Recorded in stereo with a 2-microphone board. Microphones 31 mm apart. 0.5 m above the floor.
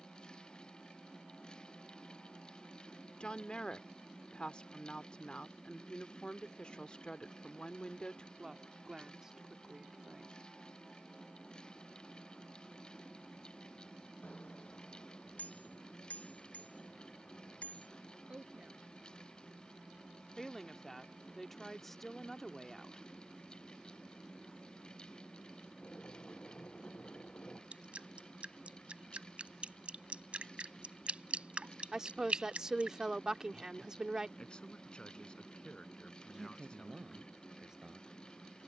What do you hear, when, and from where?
3.2 s a woman speaking: 35° left (ahead or behind)
8.4 s a woman speaking: 15° right (ahead or behind)
14.2 s a bicycle bell: 55° left (ahead or behind)
18.3 s a woman speaking: 50° right (ahead or behind)
20.4 s a woman speaking: 10° left (ahead or behind)
25.8 s boiling: 60° left (ahead or behind)
27.7 s dripping: 45° right (ahead or behind)
31.9 s a woman speaking: 20° right (ahead or behind)
34.4 s a man speaking: 35° left (ahead or behind)
36.2 s a man speaking: 20° right (ahead or behind)